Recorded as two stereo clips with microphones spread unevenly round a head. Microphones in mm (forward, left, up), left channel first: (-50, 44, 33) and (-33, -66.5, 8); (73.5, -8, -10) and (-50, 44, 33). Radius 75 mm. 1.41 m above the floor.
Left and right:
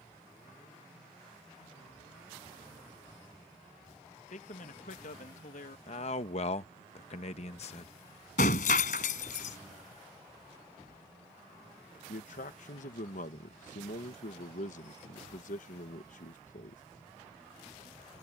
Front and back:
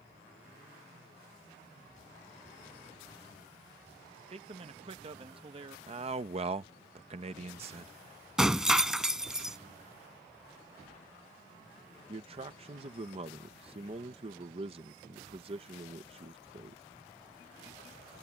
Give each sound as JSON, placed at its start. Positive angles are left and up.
{"t": 4.3, "sound": "a man speaking", "azimuth_deg": 110}
{"t": 5.9, "sound": "a man speaking", "azimuth_deg": 120}
{"t": 8.4, "sound": "breaking glass", "azimuth_deg": 75}
{"t": 12.1, "sound": "a man speaking", "azimuth_deg": 105}